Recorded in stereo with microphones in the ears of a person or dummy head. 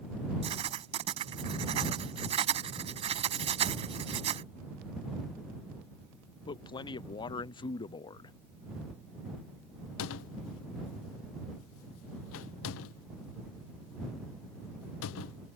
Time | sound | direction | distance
0.4 | writing | 35° right (ahead or behind) | ?
6.5 | a man speaking | 25° left (ahead or behind) | ?
10.0 | a cupboard door | 75° left (ahead or behind) | ?